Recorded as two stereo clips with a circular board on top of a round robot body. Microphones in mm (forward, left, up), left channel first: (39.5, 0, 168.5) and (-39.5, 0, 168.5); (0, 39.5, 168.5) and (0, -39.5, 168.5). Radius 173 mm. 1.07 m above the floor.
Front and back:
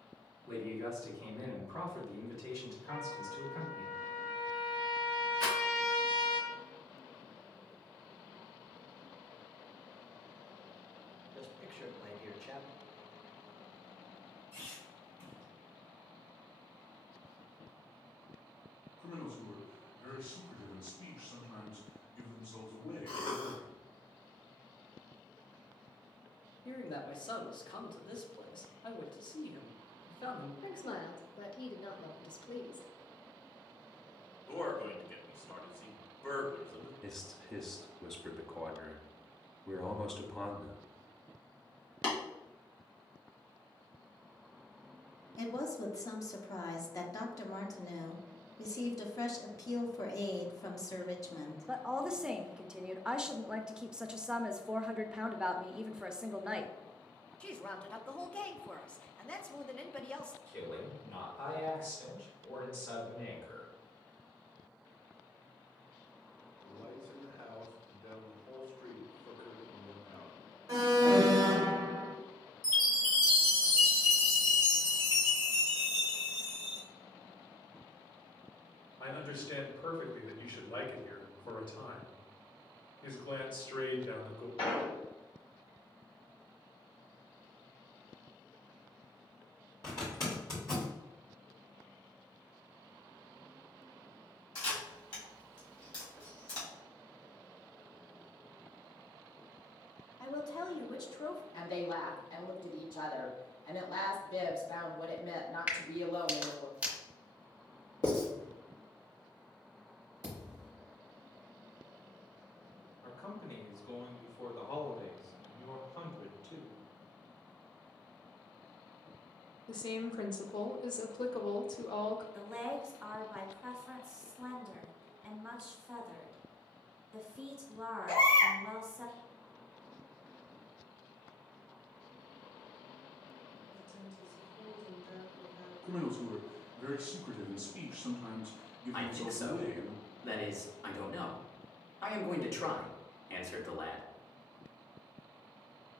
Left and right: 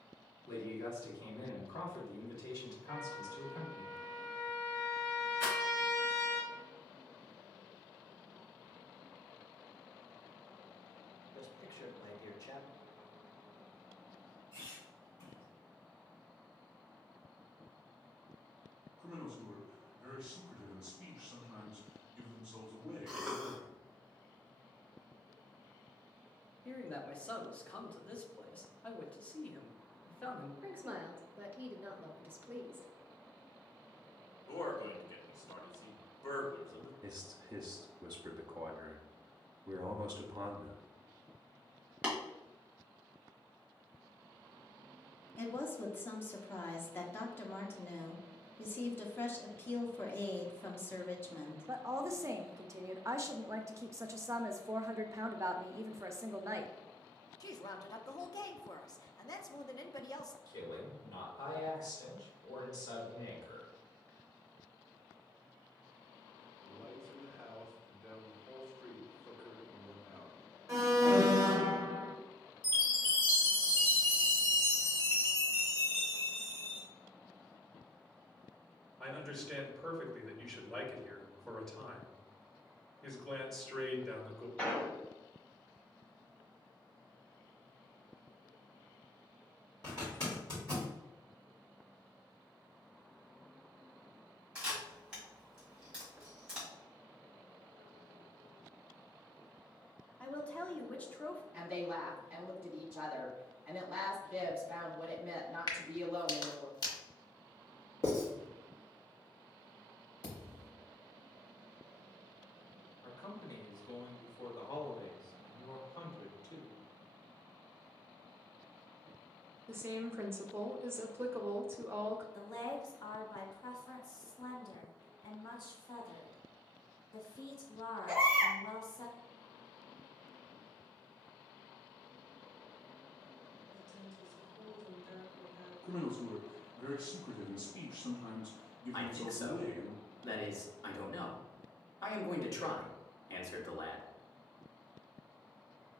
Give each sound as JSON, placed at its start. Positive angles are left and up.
{"t": 0.5, "sound": "a man speaking", "azimuth_deg": 50, "distance_m": 1.8}
{"t": 2.9, "sound": "a trumpet", "azimuth_deg": 30, "distance_m": 1.6}
{"t": 5.4, "sound": "a rattle", "azimuth_deg": 30, "distance_m": 1.3}
{"t": 11.3, "sound": "a man speaking", "azimuth_deg": 80, "distance_m": 1.3}
{"t": 14.5, "sound": "a squeak", "azimuth_deg": 35, "distance_m": 1.9}
{"t": 19.0, "sound": "a man speaking", "azimuth_deg": -15, "distance_m": 1.3}
{"t": 23.1, "sound": "a cough", "azimuth_deg": -10, "distance_m": 1.1}
{"t": 26.6, "sound": "a man speaking", "azimuth_deg": 15, "distance_m": 0.9}
{"t": 30.6, "sound": "a woman speaking", "azimuth_deg": -25, "distance_m": 0.7}
{"t": 34.5, "sound": "a man speaking", "azimuth_deg": 60, "distance_m": 1.3}
{"t": 37.0, "sound": "a man speaking", "azimuth_deg": -80, "distance_m": 0.8}
{"t": 42.0, "sound": "tapping", "azimuth_deg": -25, "distance_m": 1.0}
{"t": 45.4, "sound": "a woman speaking", "azimuth_deg": 35, "distance_m": 0.9}
{"t": 51.7, "sound": "a woman speaking", "azimuth_deg": -105, "distance_m": 0.5}
{"t": 57.4, "sound": "a woman speaking", "azimuth_deg": 70, "distance_m": 0.7}
{"t": 60.5, "sound": "a man speaking", "azimuth_deg": 55, "distance_m": 1.9}
{"t": 66.6, "sound": "a man speaking", "azimuth_deg": 5, "distance_m": 1.4}
{"t": 70.7, "sound": "an alarm", "azimuth_deg": -140, "distance_m": 0.6}
{"t": 72.6, "sound": "a chime", "azimuth_deg": 35, "distance_m": 1.0}
{"t": 79.0, "sound": "a man speaking", "azimuth_deg": 5, "distance_m": 1.7}
{"t": 84.6, "sound": "an explosion", "azimuth_deg": 15, "distance_m": 0.9}
{"t": 89.8, "sound": "a zipper", "azimuth_deg": 45, "distance_m": 1.2}
{"t": 94.5, "sound": "a camera shutter", "azimuth_deg": -15, "distance_m": 1.6}
{"t": 100.2, "sound": "a woman speaking", "azimuth_deg": 20, "distance_m": 1.0}
{"t": 101.5, "sound": "a woman speaking", "azimuth_deg": -20, "distance_m": 1.5}
{"t": 105.7, "sound": "a crack", "azimuth_deg": 110, "distance_m": 1.0}
{"t": 108.0, "sound": "writing", "azimuth_deg": 35, "distance_m": 1.4}
{"t": 110.2, "sound": "a thud", "azimuth_deg": 135, "distance_m": 0.7}
{"t": 113.0, "sound": "a man speaking", "azimuth_deg": 50, "distance_m": 1.0}
{"t": 119.7, "sound": "a woman speaking", "azimuth_deg": -30, "distance_m": 0.5}
{"t": 122.3, "sound": "a woman speaking", "azimuth_deg": 100, "distance_m": 1.5}
{"t": 128.1, "sound": "a baby crying", "azimuth_deg": -15, "distance_m": 1.2}
{"t": 133.7, "sound": "a woman speaking", "azimuth_deg": 10, "distance_m": 1.7}
{"t": 135.8, "sound": "a man speaking", "azimuth_deg": 115, "distance_m": 1.0}
{"t": 138.9, "sound": "a man speaking", "azimuth_deg": 50, "distance_m": 1.2}